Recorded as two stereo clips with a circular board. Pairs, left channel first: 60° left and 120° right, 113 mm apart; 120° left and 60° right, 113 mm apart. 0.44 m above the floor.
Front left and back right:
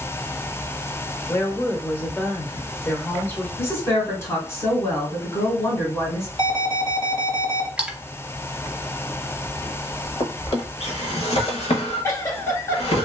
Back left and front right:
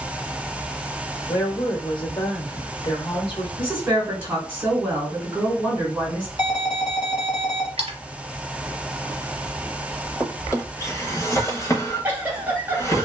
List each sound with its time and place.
1.3 s a woman speaking: 120° left, 1.1 m
3.6 s a woman speaking: 10° left, 1.7 m
6.4 s an alarm: 100° left, 1.9 m
7.8 s a splash: 40° right, 0.7 m
10.2 s a drawer: 60° left, 0.9 m
12.0 s a giggle: 5° left, 1.0 m